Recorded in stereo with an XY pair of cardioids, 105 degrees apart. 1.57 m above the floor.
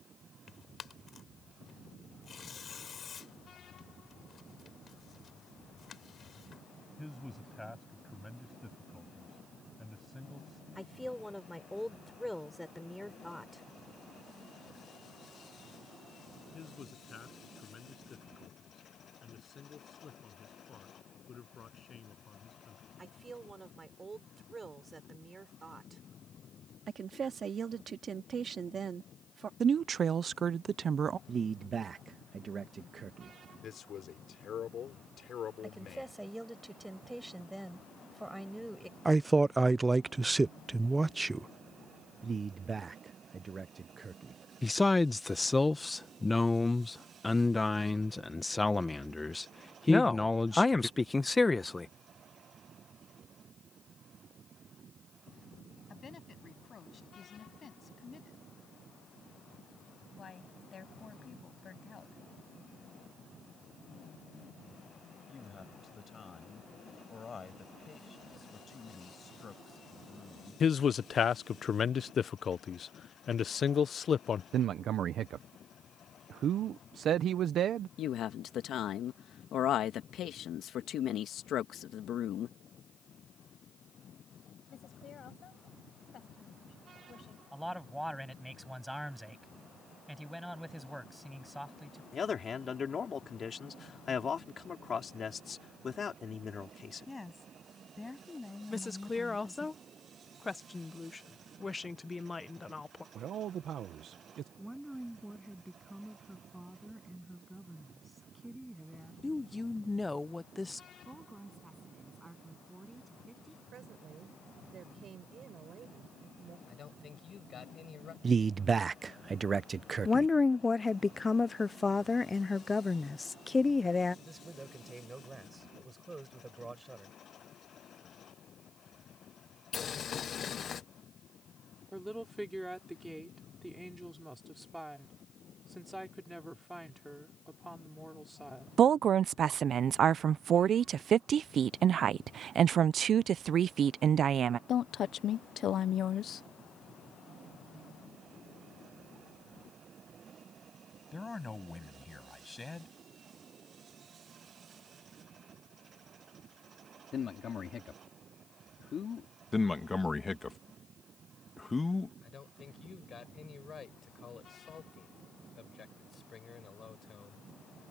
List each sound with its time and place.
0.5 s tearing paper: 45° left
7.0 s a man speaking: 5° left
10.8 s a woman speaking: straight ahead
16.5 s a man speaking: 40° left
23.0 s a woman speaking: 30° right
26.9 s a woman speaking: 50° right
29.6 s a woman speaking: 50° right
31.3 s a man speaking: 45° right
33.6 s a man speaking: 55° left
35.6 s a woman speaking: 10° right
39.0 s a man speaking: 20° right
42.2 s a man speaking: 35° right
44.6 s a man speaking: 15° left
49.9 s a man speaking: 15° left
55.9 s a woman speaking: 35° left
60.2 s a woman speaking: 40° left
65.3 s a woman speaking: 35° left
70.6 s a man speaking: 45° left
74.5 s a man speaking: 65° right
78.0 s a woman speaking: 65° left
84.7 s a woman speaking: 55° left
87.5 s a man speaking: 5° right
92.1 s a man speaking: 35° left
97.1 s a woman speaking: 10° left
98.7 s a woman speaking: 20° left
103.2 s a man speaking: 65° right
104.6 s a woman speaking: 10° right
109.2 s a woman speaking: 10° left
111.0 s a woman speaking: 15° right
113.7 s a woman speaking: 55° right
116.7 s a man speaking: 45° left
118.2 s a man speaking: 40° right
120.0 s a woman speaking: 20° left
124.2 s a man speaking: 25° right
129.7 s boiling: 45° left
131.9 s a woman speaking: 10° right
138.8 s a woman speaking: 60° right
144.7 s a woman speaking: 55° left
151.1 s a man speaking: 20° left
157.1 s a man speaking: 45° left
159.5 s a man speaking: 20° left
162.2 s a man speaking: 40° left